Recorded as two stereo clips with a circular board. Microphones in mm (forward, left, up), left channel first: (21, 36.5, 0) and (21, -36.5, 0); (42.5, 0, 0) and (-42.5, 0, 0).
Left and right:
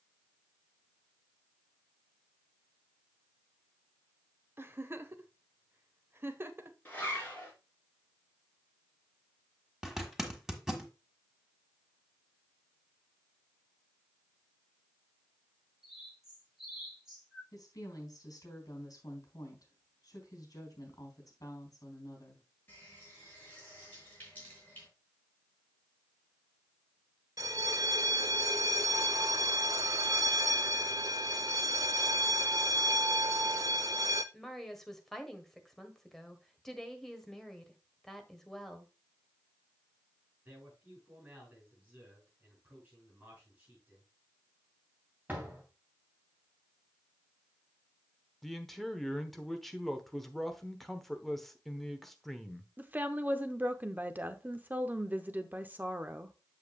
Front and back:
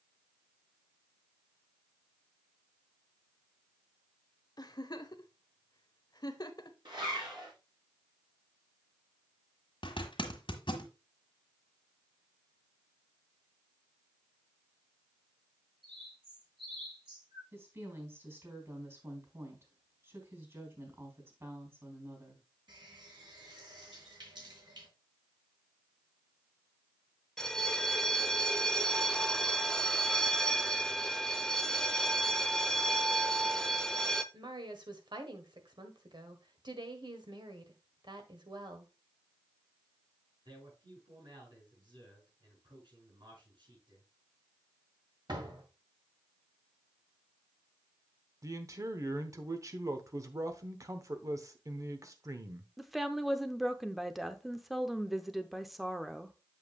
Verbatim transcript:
His feelings, disturbed on this one point, shook his judgment off its balance on another. Marius was fighting six months ago. Today he is married. That is well. There were few formalities observed in approaching the Martian chieftain. The interior into which he looked was rough and comfortless in the extreme. The family was unbroken by death and seldom visited by sorrow.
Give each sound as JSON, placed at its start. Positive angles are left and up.
{"t": 4.6, "sound": "a giggle", "azimuth_deg": -30, "distance_m": 0.7}
{"t": 6.8, "sound": "a zipper", "azimuth_deg": 155, "distance_m": 4.0}
{"t": 9.8, "sound": "a zipper", "azimuth_deg": -5, "distance_m": 1.6}
{"t": 15.8, "sound": "a bird", "azimuth_deg": -170, "distance_m": 7.0}
{"t": 17.5, "sound": "a woman speaking", "azimuth_deg": 125, "distance_m": 3.5}
{"t": 22.7, "sound": "a running tap", "azimuth_deg": 155, "distance_m": 4.0}
{"t": 27.4, "sound": "a bell", "azimuth_deg": -80, "distance_m": 0.6}
{"t": 34.3, "sound": "a woman speaking", "azimuth_deg": 175, "distance_m": 1.5}
{"t": 40.5, "sound": "a man speaking", "azimuth_deg": -155, "distance_m": 6.0}
{"t": 45.3, "sound": "a door slam", "azimuth_deg": -155, "distance_m": 2.5}
{"t": 48.4, "sound": "a man speaking", "azimuth_deg": 175, "distance_m": 1.0}
{"t": 52.8, "sound": "a woman speaking", "azimuth_deg": -90, "distance_m": 0.7}